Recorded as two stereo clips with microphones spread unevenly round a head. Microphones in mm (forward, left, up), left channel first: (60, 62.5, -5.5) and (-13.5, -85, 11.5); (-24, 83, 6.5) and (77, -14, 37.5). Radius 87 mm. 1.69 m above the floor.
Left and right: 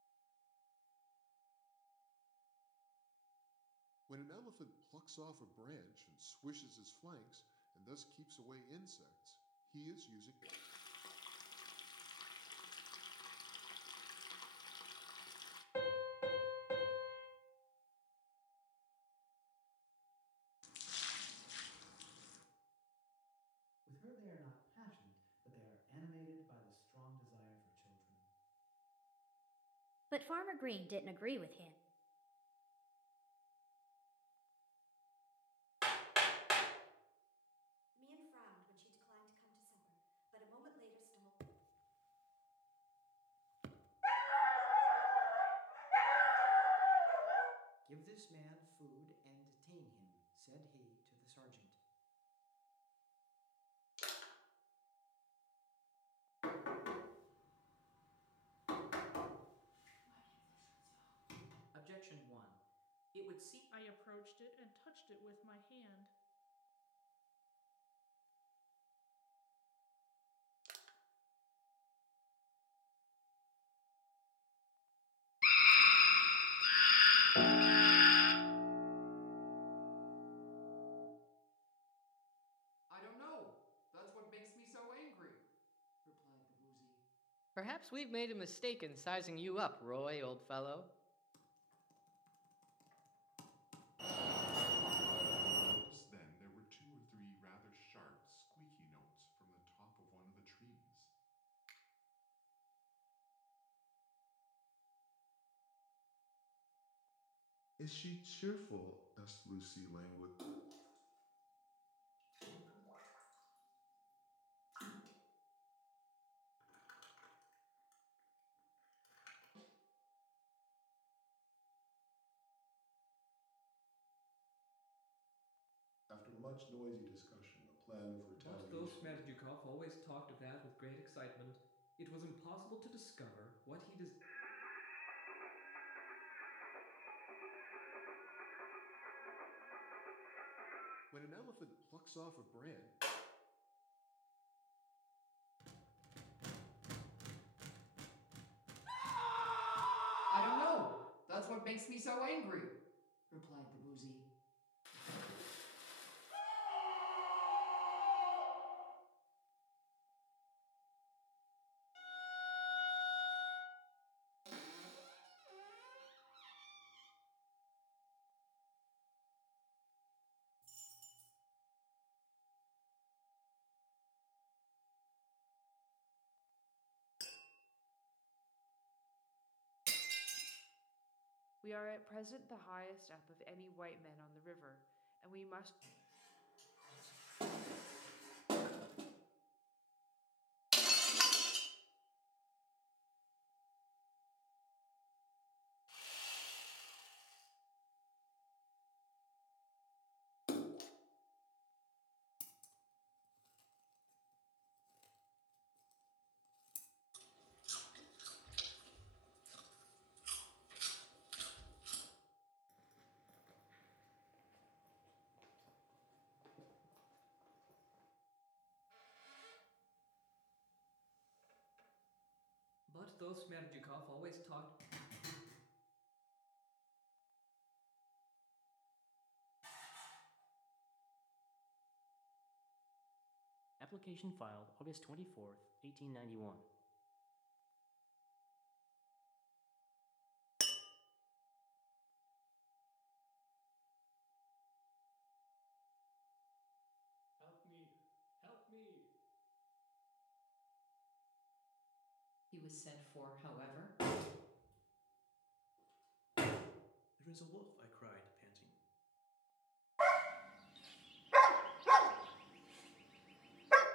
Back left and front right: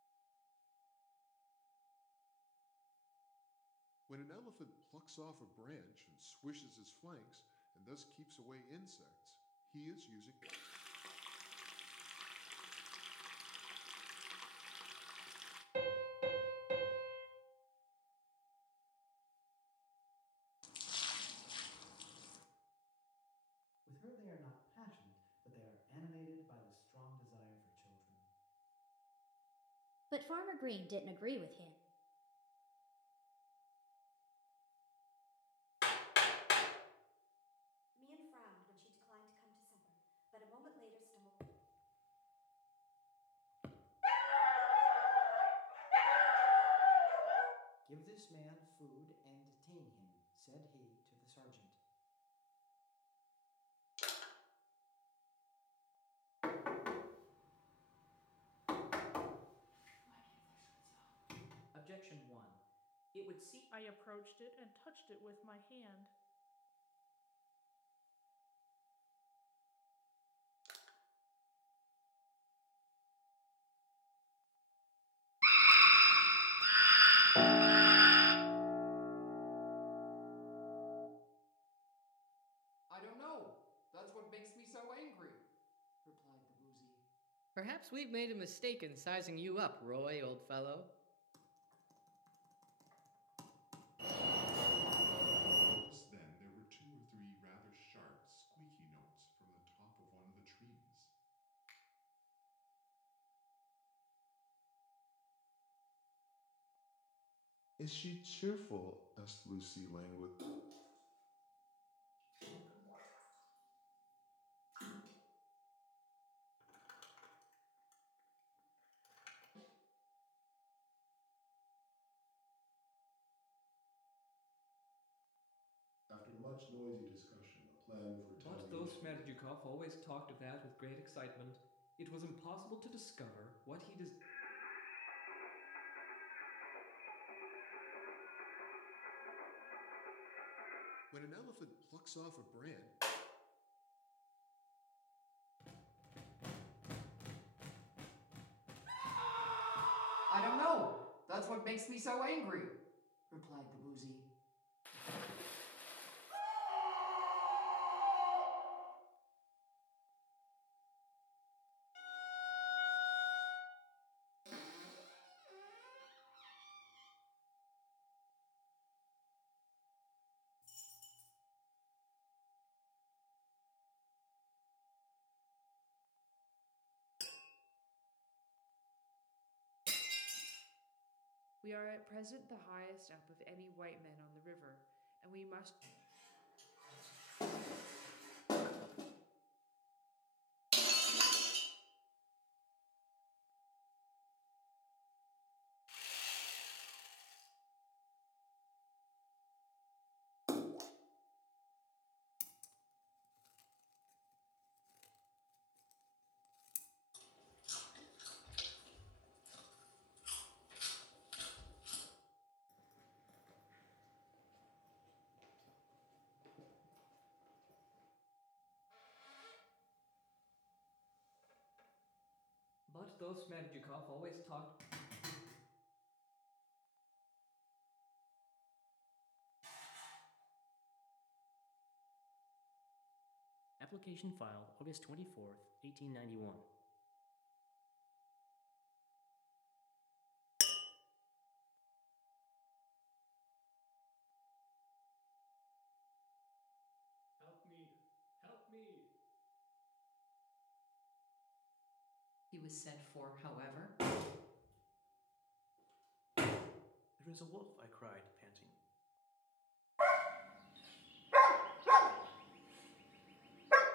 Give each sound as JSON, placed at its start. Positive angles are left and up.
{"t": 4.1, "sound": "a man speaking", "azimuth_deg": -105, "distance_m": 0.6}
{"t": 10.4, "sound": "a running tap", "azimuth_deg": 15, "distance_m": 0.7}
{"t": 15.7, "sound": "a piano", "azimuth_deg": -15, "distance_m": 3.0}
{"t": 20.6, "sound": "a splash", "azimuth_deg": 75, "distance_m": 1.0}
{"t": 23.9, "sound": "a man speaking", "azimuth_deg": -165, "distance_m": 4.0}
{"t": 30.1, "sound": "a woman speaking", "azimuth_deg": -50, "distance_m": 0.6}
{"t": 35.8, "sound": "hammering", "azimuth_deg": 155, "distance_m": 4.5}
{"t": 38.0, "sound": "a woman speaking", "azimuth_deg": -135, "distance_m": 5.0}
{"t": 41.4, "sound": "hammering", "azimuth_deg": -120, "distance_m": 0.6}
{"t": 44.0, "sound": "a dog barking", "azimuth_deg": 130, "distance_m": 1.1}
{"t": 47.9, "sound": "a man speaking", "azimuth_deg": -155, "distance_m": 1.6}
{"t": 54.0, "sound": "crushing", "azimuth_deg": 100, "distance_m": 2.0}
{"t": 56.4, "sound": "knocking", "azimuth_deg": 50, "distance_m": 2.5}
{"t": 61.7, "sound": "a man speaking", "azimuth_deg": -130, "distance_m": 1.4}
{"t": 63.7, "sound": "a woman speaking", "azimuth_deg": 55, "distance_m": 1.0}
{"t": 70.7, "sound": "crushing", "azimuth_deg": -75, "distance_m": 0.8}
{"t": 75.4, "sound": "a scream", "azimuth_deg": 25, "distance_m": 1.5}
{"t": 77.3, "sound": "a piano", "azimuth_deg": 60, "distance_m": 1.8}
{"t": 82.9, "sound": "a woman speaking", "azimuth_deg": 75, "distance_m": 2.5}
{"t": 87.6, "sound": "a man speaking", "azimuth_deg": -20, "distance_m": 0.6}
{"t": 91.3, "sound": "typing on a keyboard", "azimuth_deg": 25, "distance_m": 1.4}
{"t": 94.0, "sound": "a fire alarm", "azimuth_deg": -25, "distance_m": 5.5}
{"t": 95.8, "sound": "a man speaking", "azimuth_deg": -15, "distance_m": 2.5}
{"t": 101.7, "sound": "a finger snap", "azimuth_deg": -145, "distance_m": 1.6}
{"t": 107.8, "sound": "a man speaking", "azimuth_deg": 85, "distance_m": 0.8}
{"t": 110.4, "sound": "a splash", "azimuth_deg": -25, "distance_m": 4.5}
{"t": 116.6, "sound": "crumpling", "azimuth_deg": 85, "distance_m": 3.5}
{"t": 119.5, "sound": "a snare drum", "azimuth_deg": -75, "distance_m": 2.5}
{"t": 126.1, "sound": "a man speaking", "azimuth_deg": -25, "distance_m": 3.5}
{"t": 128.4, "sound": "a man speaking", "azimuth_deg": 105, "distance_m": 1.2}
{"t": 134.2, "sound": "singing", "azimuth_deg": 145, "distance_m": 4.0}
{"t": 141.1, "sound": "a man speaking", "azimuth_deg": 145, "distance_m": 1.1}
{"t": 143.0, "sound": "breaking glass", "azimuth_deg": 65, "distance_m": 4.0}
{"t": 145.6, "sound": "a rattle", "azimuth_deg": -140, "distance_m": 1.3}
{"t": 148.9, "sound": "a scream", "azimuth_deg": -25, "distance_m": 2.5}
{"t": 150.3, "sound": "a woman speaking", "azimuth_deg": 25, "distance_m": 5.0}
{"t": 154.8, "sound": "a splash", "azimuth_deg": 55, "distance_m": 1.4}
{"t": 156.3, "sound": "a scream", "azimuth_deg": 20, "distance_m": 3.5}
{"t": 161.9, "sound": "a violin", "azimuth_deg": 110, "distance_m": 1.5}
{"t": 164.4, "sound": "a cupboard door", "azimuth_deg": -75, "distance_m": 1.8}
{"t": 170.6, "sound": "a dropped coin", "azimuth_deg": -170, "distance_m": 4.0}
{"t": 177.2, "sound": "tapping", "azimuth_deg": 90, "distance_m": 3.5}
{"t": 179.9, "sound": "breaking glass", "azimuth_deg": -100, "distance_m": 4.5}
{"t": 181.6, "sound": "a woman speaking", "azimuth_deg": -20, "distance_m": 0.8}
{"t": 185.8, "sound": "a toilet flushing", "azimuth_deg": 5, "distance_m": 7.5}
{"t": 187.4, "sound": "a thud", "azimuth_deg": -150, "distance_m": 1.5}
{"t": 190.7, "sound": "breaking glass", "azimuth_deg": -35, "distance_m": 1.7}
{"t": 195.9, "sound": "sawing", "azimuth_deg": 135, "distance_m": 1.5}
{"t": 200.5, "sound": "a splash", "azimuth_deg": 25, "distance_m": 0.8}
{"t": 202.4, "sound": "scissors", "azimuth_deg": 130, "distance_m": 1.0}
{"t": 207.1, "sound": "chewing", "azimuth_deg": -155, "distance_m": 4.0}
{"t": 212.7, "sound": "footsteps", "azimuth_deg": 180, "distance_m": 1.7}
{"t": 218.6, "sound": "a squeak", "azimuth_deg": -150, "distance_m": 4.0}
{"t": 222.9, "sound": "a man speaking", "azimuth_deg": -140, "distance_m": 1.6}
{"t": 224.8, "sound": "a zipper", "azimuth_deg": 35, "distance_m": 5.0}
{"t": 229.6, "sound": "dishes clattering", "azimuth_deg": -15, "distance_m": 5.5}
{"t": 233.8, "sound": "a man speaking", "azimuth_deg": 155, "distance_m": 0.7}
{"t": 240.6, "sound": "tapping", "azimuth_deg": 155, "distance_m": 0.9}
{"t": 247.4, "sound": "a man speaking", "azimuth_deg": -60, "distance_m": 3.5}
{"t": 252.5, "sound": "a woman speaking", "azimuth_deg": 120, "distance_m": 2.0}
{"t": 254.0, "sound": "a door slam", "azimuth_deg": 0, "distance_m": 3.5}
{"t": 257.2, "sound": "a man speaking", "azimuth_deg": 35, "distance_m": 1.8}
{"t": 260.0, "sound": "a dog barking", "azimuth_deg": -45, "distance_m": 1.1}